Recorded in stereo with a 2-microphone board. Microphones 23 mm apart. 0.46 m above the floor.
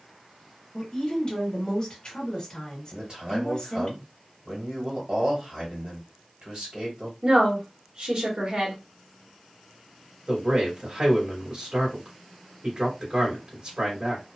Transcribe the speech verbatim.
Or even during the most troublous times, And the time will come when you will all hide in them to escape the... No, she shook her head. Though brave, the highwayman was startled. He dropped the garment and sprang back.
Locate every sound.
0.7 s a woman speaking: 35° left (ahead or behind), 1.7 m
2.9 s a man speaking: 45° right (ahead or behind), 1.9 m
7.2 s a woman speaking: 40° right (ahead or behind), 1.5 m
10.3 s a man speaking: 45° right (ahead or behind), 2.0 m